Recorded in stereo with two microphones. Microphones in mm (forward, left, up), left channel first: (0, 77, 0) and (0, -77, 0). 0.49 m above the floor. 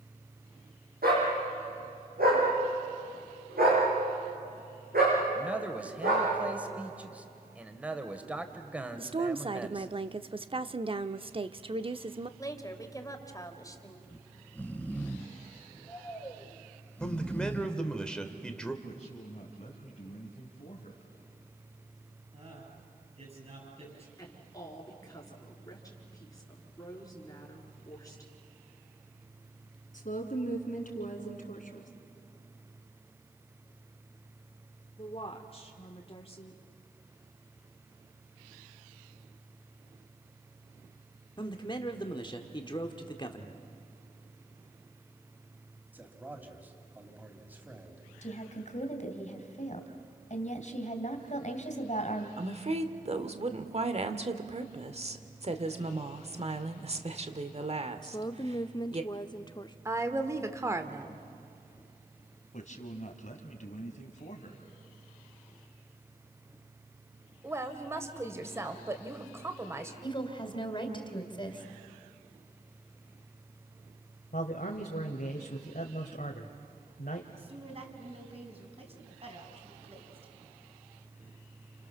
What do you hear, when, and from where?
1.0 s a dog barking: 75° right (ahead or behind), 8.5 m
5.3 s a man speaking: 10° right (ahead or behind), 2 m
9.0 s a woman speaking: 35° right (ahead or behind), 0.8 m
12.4 s a woman speaking: 20° left (ahead or behind), 2.5 m
14.1 s snoring: 10° left (ahead or behind), 1.7 m
17.0 s a man speaking: 5° left (ahead or behind), 2 m
18.8 s a man speaking: 40° left (ahead or behind), 3.5 m
22.3 s a man speaking: 45° right (ahead or behind), 8.5 m
24.2 s a woman speaking: 20° left (ahead or behind), 5.5 m
29.9 s a woman speaking: 55° left (ahead or behind), 4.5 m
35.0 s a woman speaking: 40° left (ahead or behind), 1.5 m
41.4 s a man speaking: 30° left (ahead or behind), 1.4 m
45.9 s a man speaking: 10° right (ahead or behind), 3 m
48.2 s a woman speaking: 50° left (ahead or behind), 3 m
52.4 s a woman speaking: 45° right (ahead or behind), 1.6 m
58.0 s a woman speaking: 30° left (ahead or behind), 0.7 m
59.9 s a woman speaking: 20° right (ahead or behind), 1.6 m
62.5 s a man speaking: 50° left (ahead or behind), 3 m
67.4 s a woman speaking: 15° right (ahead or behind), 2.5 m
70.0 s a woman speaking: 30° left (ahead or behind), 2.5 m
74.3 s a man speaking: 70° left (ahead or behind), 1.8 m
77.3 s a woman speaking: 40° right (ahead or behind), 4 m